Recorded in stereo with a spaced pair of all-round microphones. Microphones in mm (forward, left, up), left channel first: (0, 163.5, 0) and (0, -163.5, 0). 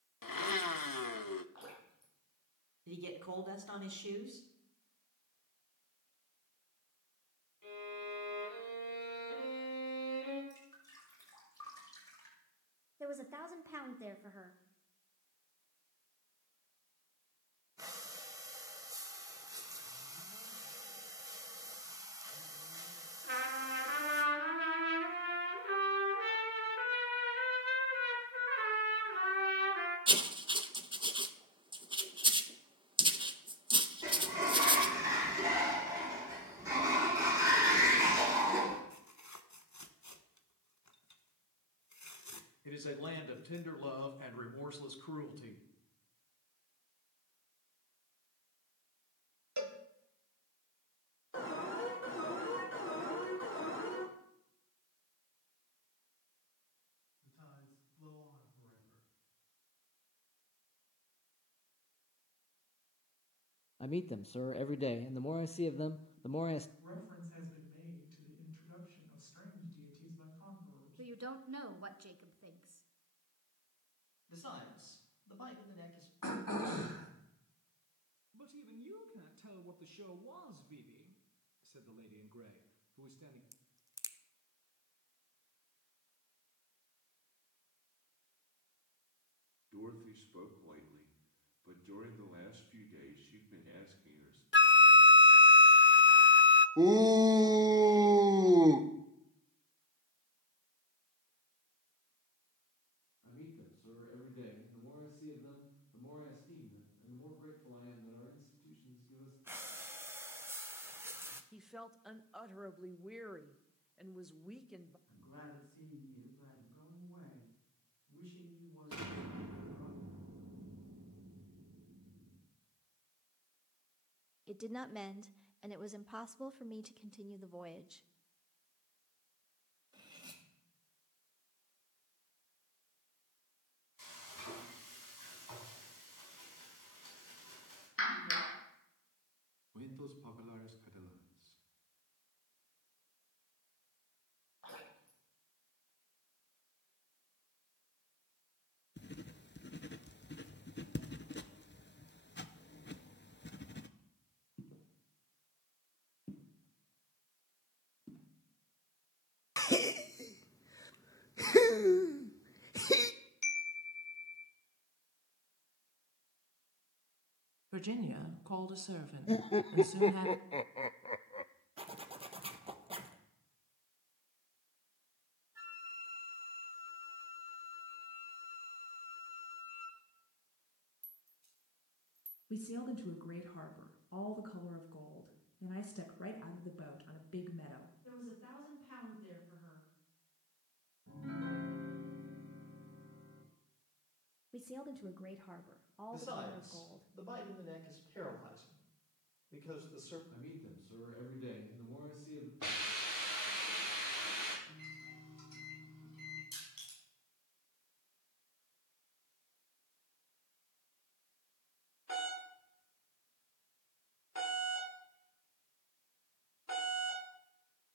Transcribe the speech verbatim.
Did he get coal dust on his shoes? There was a thousand pounds there for her. It is a land of tender love and remorseless cruelty. The tides flow on forever. I meet them, sir, every day, and the more I see of them, the more I... Reference has been made to the introduction of strange deities by conquerors. But you don't know what Jacob thinks. Besides, the bite in the neck is... But even you can't tell what the show was, Vivi, said the lady in grey, who was standing... Dorothy spoke lightly, but during the last few days she'd been asking herself... Ooh! I meet them, sir, every day. The more I see of them, the more I esteem them, and the more grateful I am that our institutions give us... He felt unutterably weary and was weakened by... I'm glad to see you, glad to go away, wishing you was... It did not mend, and it was impossible for me to continue the voyage. Cuentos populares catalans. Virginia called a servant and soon had... We sailed into a great harbor, all the color of gold. Then I stepped right out of the boat on a big meadow. There was a thousand pounds there for her. We sailed into a great harbor, all the color of gold. The bite in the neck is paralyzing, because the serpent... I meet them, sir, every day, and the more I see of them...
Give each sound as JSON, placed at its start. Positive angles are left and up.
{"t": 0.2, "sound": "a blender", "side_deg": 80, "distance_m": 0.8}
{"t": 1.6, "sound": "dripping", "side_deg": 50, "distance_m": 6.5}
{"t": 2.9, "sound": "a man speaking", "side_deg": -65, "distance_m": 2.5}
{"t": 7.6, "sound": "a violin", "side_deg": 70, "distance_m": 8.5}
{"t": 10.5, "sound": "dripping", "side_deg": 10, "distance_m": 6.5}
{"t": 13.0, "sound": "a woman speaking", "side_deg": -10, "distance_m": 2.0}
{"t": 17.8, "sound": "breathing", "side_deg": -10, "distance_m": 1.5}
{"t": 23.2, "sound": "a trumpet", "side_deg": -30, "distance_m": 3.5}
{"t": 30.1, "sound": "writing", "side_deg": -15, "distance_m": 1.0}
{"t": 34.0, "sound": "a sliding door", "side_deg": -10, "distance_m": 5.0}
{"t": 38.9, "sound": "tearing paper", "side_deg": 55, "distance_m": 1.3}
{"t": 42.6, "sound": "a man speaking", "side_deg": 75, "distance_m": 1.9}
{"t": 49.6, "sound": "a cowbell", "side_deg": -55, "distance_m": 1.7}
{"t": 51.3, "sound": "an alarm", "side_deg": 35, "distance_m": 3.0}
{"t": 57.2, "sound": "a man speaking", "side_deg": 85, "distance_m": 10.0}
{"t": 63.8, "sound": "a man speaking", "side_deg": 20, "distance_m": 0.5}
{"t": 66.8, "sound": "a woman speaking", "side_deg": 60, "distance_m": 9.5}
{"t": 71.0, "sound": "a woman speaking", "side_deg": -50, "distance_m": 1.4}
{"t": 74.3, "sound": "a man speaking", "side_deg": 80, "distance_m": 3.5}
{"t": 76.2, "sound": "throat clearing", "side_deg": 70, "distance_m": 3.0}
{"t": 78.3, "sound": "a man speaking", "side_deg": -55, "distance_m": 1.4}
{"t": 83.5, "sound": "a crack", "side_deg": -10, "distance_m": 0.7}
{"t": 89.7, "sound": "a man speaking", "side_deg": -35, "distance_m": 3.0}
{"t": 94.5, "sound": "a flute", "side_deg": 35, "distance_m": 0.5}
{"t": 96.8, "sound": "a shout", "side_deg": -10, "distance_m": 1.2}
{"t": 103.2, "sound": "a man speaking", "side_deg": 70, "distance_m": 4.5}
{"t": 109.5, "sound": "breathing", "side_deg": -5, "distance_m": 1.2}
{"t": 111.5, "sound": "a woman speaking", "side_deg": 0, "distance_m": 1.2}
{"t": 115.1, "sound": "a woman speaking", "side_deg": 75, "distance_m": 7.0}
{"t": 118.9, "sound": "an explosion", "side_deg": -60, "distance_m": 3.0}
{"t": 124.5, "sound": "a woman speaking", "side_deg": 0, "distance_m": 0.7}
{"t": 129.9, "sound": "cutlery clinking", "side_deg": -15, "distance_m": 2.0}
{"t": 134.0, "sound": "frying", "side_deg": 80, "distance_m": 5.5}
{"t": 138.0, "sound": "a clap", "side_deg": 40, "distance_m": 2.5}
{"t": 139.7, "sound": "a man speaking", "side_deg": -65, "distance_m": 3.0}
{"t": 144.6, "sound": "dripping", "side_deg": 70, "distance_m": 9.5}
{"t": 149.0, "sound": "writing", "side_deg": 30, "distance_m": 0.7}
{"t": 154.6, "sound": "footsteps", "side_deg": 50, "distance_m": 2.5}
{"t": 159.6, "sound": "a gasp", "side_deg": 10, "distance_m": 0.6}
{"t": 163.4, "sound": "a chime", "side_deg": 60, "distance_m": 0.8}
{"t": 167.7, "sound": "a woman speaking", "side_deg": -50, "distance_m": 1.3}
{"t": 169.3, "sound": "laughter", "side_deg": 15, "distance_m": 0.5}
{"t": 171.8, "sound": "a zipper", "side_deg": -15, "distance_m": 1.2}
{"t": 175.6, "sound": "a flute", "side_deg": -10, "distance_m": 4.0}
{"t": 181.0, "sound": "a rattle", "side_deg": -55, "distance_m": 1.3}
{"t": 182.5, "sound": "a woman speaking", "side_deg": 45, "distance_m": 1.7}
{"t": 188.0, "sound": "a woman speaking", "side_deg": 50, "distance_m": 7.0}
{"t": 191.1, "sound": "a piano", "side_deg": -50, "distance_m": 3.0}
{"t": 194.5, "sound": "a woman speaking", "side_deg": 0, "distance_m": 1.4}
{"t": 196.1, "sound": "a man speaking", "side_deg": 10, "distance_m": 6.0}
{"t": 200.3, "sound": "a man speaking", "side_deg": 65, "distance_m": 4.5}
{"t": 202.6, "sound": "a hiss", "side_deg": 60, "distance_m": 5.5}
{"t": 204.7, "sound": "a microwave", "side_deg": 85, "distance_m": 5.0}
{"t": 206.5, "sound": "crushing", "side_deg": 80, "distance_m": 9.0}
{"t": 212.1, "sound": "a doorbell", "side_deg": 50, "distance_m": 4.0}